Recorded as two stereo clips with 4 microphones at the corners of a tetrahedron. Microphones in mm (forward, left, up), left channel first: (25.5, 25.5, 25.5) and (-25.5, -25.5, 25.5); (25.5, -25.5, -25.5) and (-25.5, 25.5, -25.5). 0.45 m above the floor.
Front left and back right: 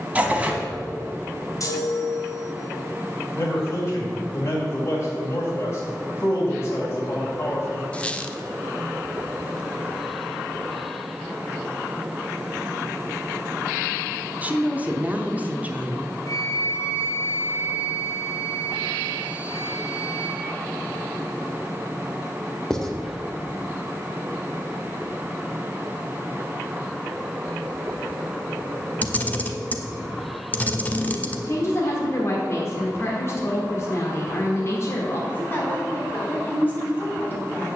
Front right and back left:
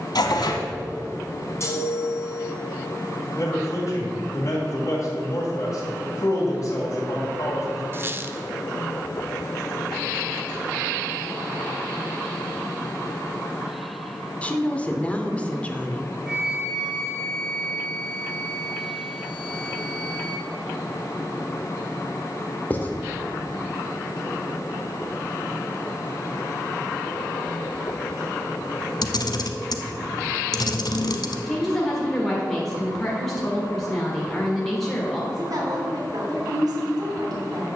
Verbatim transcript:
Never flinching, the men of the West and Northwest hurled themselves upon the colonists. She knows it now, said Johnny. Changes a husband or wife makes in the partner's total personality are in the nature of almost...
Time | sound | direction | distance
0.1 | tearing paper | 65° right | 1.0 m
1.6 | a chime | 5° left | 2 m
3.4 | a man speaking | straight ahead | 1.9 m
7.9 | a squeak | 110° left | 0.5 m
14.4 | a woman speaking | 95° right | 0.8 m
16.3 | a flute | 60° left | 1.5 m
22.7 | writing | 30° right | 0.9 m
29.0 | a camera shutter | 25° right | 0.7 m
31.5 | a woman speaking | 35° left | 1.5 m
35.3 | a woman speaking | 110° left | 2.5 m